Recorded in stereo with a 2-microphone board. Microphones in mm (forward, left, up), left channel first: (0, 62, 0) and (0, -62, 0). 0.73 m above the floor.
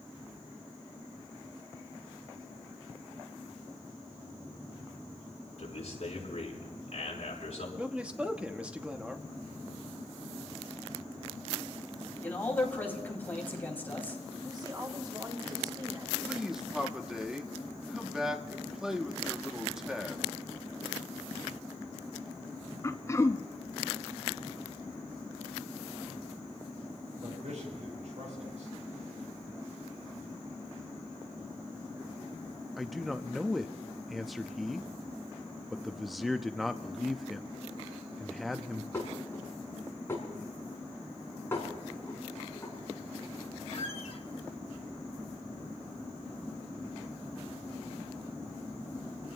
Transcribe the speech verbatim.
To this they agreed, and after some... Nobly spoken, Mister Glenarm. In all their present complaints against us, you see all these volumes of steam. Please, Papa Day, come back and play with your little Tad. The Bishop didn't trust us. I do not know it, answered he. But the Vizier did not believe him, and had him...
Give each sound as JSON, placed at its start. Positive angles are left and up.
{"t": 5.6, "sound": "a man speaking", "side_deg": 55, "distance_m": 6.0}
{"t": 7.8, "sound": "a man speaking", "side_deg": -10, "distance_m": 1.1}
{"t": 12.2, "sound": "a man speaking", "side_deg": 15, "distance_m": 4.0}
{"t": 14.4, "sound": "a woman speaking", "side_deg": -35, "distance_m": 2.5}
{"t": 16.2, "sound": "a man speaking", "side_deg": -5, "distance_m": 1.4}
{"t": 22.8, "sound": "throat clearing", "side_deg": 25, "distance_m": 0.6}
{"t": 27.2, "sound": "a man speaking", "side_deg": -70, "distance_m": 6.0}
{"t": 32.8, "sound": "a man speaking", "side_deg": 0, "distance_m": 0.5}
{"t": 38.9, "sound": "dishes clattering", "side_deg": 20, "distance_m": 4.5}
{"t": 43.7, "sound": "a squeak", "side_deg": 65, "distance_m": 1.5}